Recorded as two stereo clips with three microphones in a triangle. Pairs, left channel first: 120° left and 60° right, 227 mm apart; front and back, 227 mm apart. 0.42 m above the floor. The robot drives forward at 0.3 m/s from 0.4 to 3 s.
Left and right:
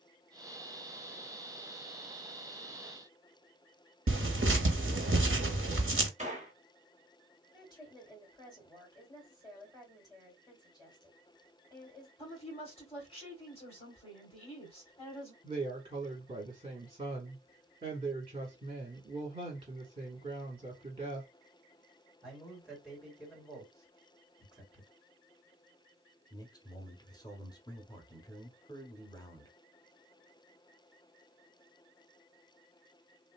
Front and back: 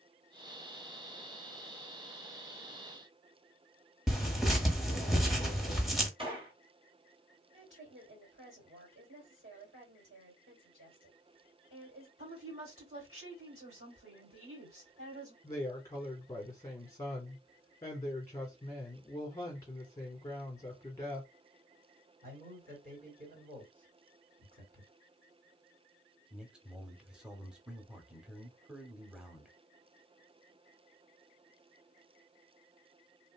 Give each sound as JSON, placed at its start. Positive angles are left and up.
{"t": 4.1, "sound": "tearing paper", "azimuth_deg": -90, "distance_m": 0.8}
{"t": 6.2, "sound": "a gunshot", "azimuth_deg": -115, "distance_m": 1.0}
{"t": 7.5, "sound": "a woman speaking", "azimuth_deg": -170, "distance_m": 2.5}
{"t": 12.2, "sound": "a woman speaking", "azimuth_deg": -175, "distance_m": 2.5}
{"t": 15.4, "sound": "a woman speaking", "azimuth_deg": -55, "distance_m": 1.1}
{"t": 22.2, "sound": "a man speaking", "azimuth_deg": -145, "distance_m": 2.0}
{"t": 26.3, "sound": "a man speaking", "azimuth_deg": 100, "distance_m": 0.8}